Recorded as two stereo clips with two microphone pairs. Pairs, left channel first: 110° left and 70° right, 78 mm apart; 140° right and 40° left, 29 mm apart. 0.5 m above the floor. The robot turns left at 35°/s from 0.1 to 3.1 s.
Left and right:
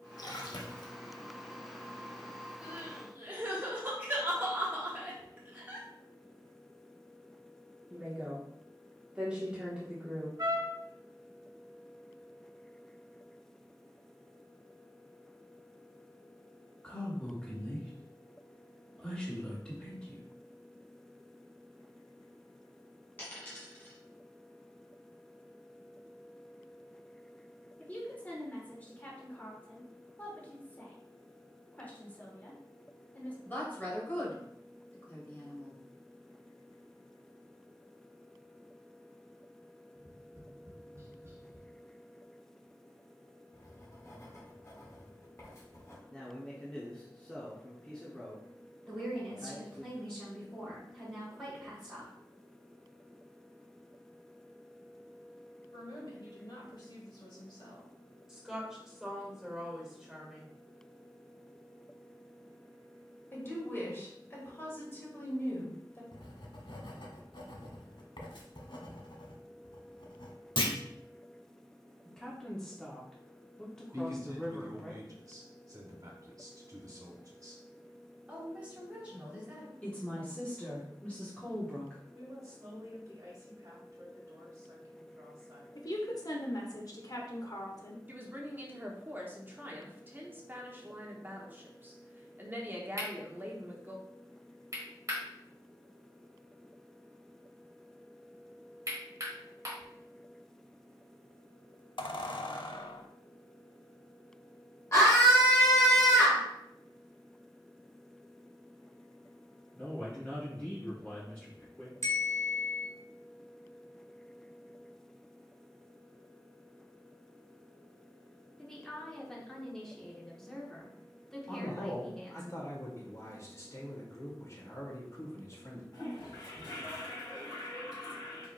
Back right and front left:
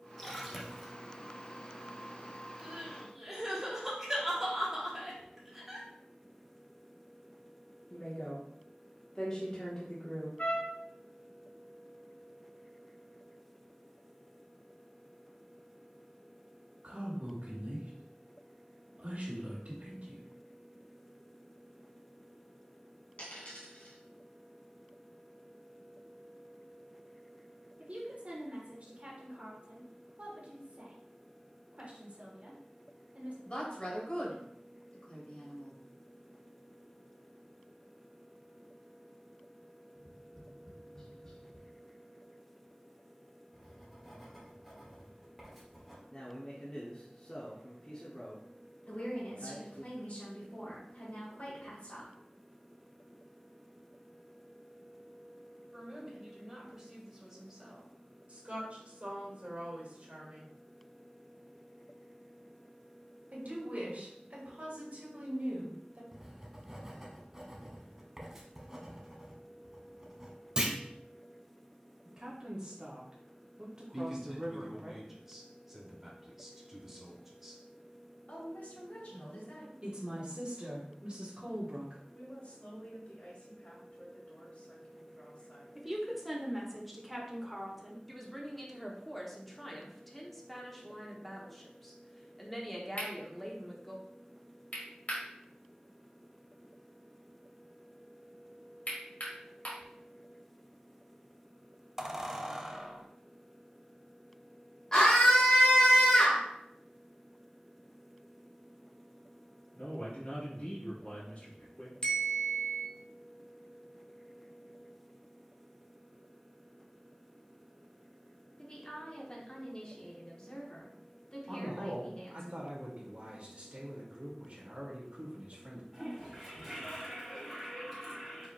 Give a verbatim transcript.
You may go. Then she turned to the groom. Carl woken late. I should like to pet you. If you could send a message to Captain Carlton, what would you say? Questioned Sylvia. And Miss That's rather good, declared the animal. Now we make a noose, so, from a piece of rope. The weariness she had plainly shown before had now quite passed off. For a moment, he did not perceive this was himself. Scotch songs are always charming. I do wish I positively knew that... The captain stopped, looked across the river and wages, said the Baptist to the soldiers. Oh, Mister Reginald, is that... It's my sister, Missus Colebrook. We went slowly up the icy path toward the door so I could draw aside. If you could send a message to Captain Carlton... She was bringing into her ports in triumph ten Spanish line of battleships, and many a galleon laden with gold. No, I do not indeed, replied Mister Pickwick. To the eye of an uninitiated observer, the pair might be dancing. I thought I would be wise to stay with a group which had already proven its friendly.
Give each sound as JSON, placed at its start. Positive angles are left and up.
{"t": 0.2, "sound": "a splash", "azimuth_deg": 140, "distance_m": 1.1}
{"t": 2.6, "sound": "crying", "azimuth_deg": -5, "distance_m": 1.4}
{"t": 7.9, "sound": "a woman speaking", "azimuth_deg": -125, "distance_m": 1.2}
{"t": 10.4, "sound": "a trumpet", "azimuth_deg": -105, "distance_m": 0.9}
{"t": 16.8, "sound": "a man speaking", "azimuth_deg": 30, "distance_m": 2.0}
{"t": 23.2, "sound": "a dropped coin", "azimuth_deg": 180, "distance_m": 2.5}
{"t": 27.8, "sound": "a woman speaking", "azimuth_deg": 45, "distance_m": 1.4}
{"t": 33.5, "sound": "a woman speaking", "azimuth_deg": 175, "distance_m": 2.0}
{"t": 40.0, "sound": "tapping", "azimuth_deg": -85, "distance_m": 0.9}
{"t": 43.5, "sound": "writing", "azimuth_deg": 130, "distance_m": 1.5}
{"t": 46.1, "sound": "a man speaking", "azimuth_deg": 180, "distance_m": 0.8}
{"t": 48.9, "sound": "a woman speaking", "azimuth_deg": -170, "distance_m": 2.0}
{"t": 55.7, "sound": "a woman speaking", "azimuth_deg": 120, "distance_m": 2.5}
{"t": 58.3, "sound": "a woman speaking", "azimuth_deg": 15, "distance_m": 1.9}
{"t": 63.3, "sound": "a woman speaking", "azimuth_deg": 55, "distance_m": 1.8}
{"t": 66.1, "sound": "writing", "azimuth_deg": 115, "distance_m": 1.0}
{"t": 70.6, "sound": "a clunk", "azimuth_deg": 105, "distance_m": 0.8}
{"t": 72.0, "sound": "a woman speaking", "azimuth_deg": 35, "distance_m": 0.8}
{"t": 73.9, "sound": "a man speaking", "azimuth_deg": -40, "distance_m": 1.4}
{"t": 78.3, "sound": "a woman speaking", "azimuth_deg": -140, "distance_m": 2.5}
{"t": 79.8, "sound": "a woman speaking", "azimuth_deg": 45, "distance_m": 1.2}
{"t": 82.1, "sound": "a woman speaking", "azimuth_deg": -110, "distance_m": 2.5}
{"t": 85.8, "sound": "a woman speaking", "azimuth_deg": 125, "distance_m": 1.0}
{"t": 88.1, "sound": "a woman speaking", "azimuth_deg": -60, "distance_m": 0.9}
{"t": 93.0, "sound": "cutlery clinking", "azimuth_deg": -115, "distance_m": 1.5}
{"t": 99.8, "sound": "a squeak", "azimuth_deg": 115, "distance_m": 0.5}
{"t": 104.9, "sound": "a scream", "azimuth_deg": 155, "distance_m": 1.9}
{"t": 109.7, "sound": "a man speaking", "azimuth_deg": 175, "distance_m": 2.5}
{"t": 112.0, "sound": "a bell", "azimuth_deg": 155, "distance_m": 1.1}
{"t": 118.6, "sound": "a woman speaking", "azimuth_deg": -170, "distance_m": 1.2}
{"t": 121.5, "sound": "a man speaking", "azimuth_deg": 70, "distance_m": 1.3}
{"t": 125.9, "sound": "a toilet flushing", "azimuth_deg": 130, "distance_m": 3.0}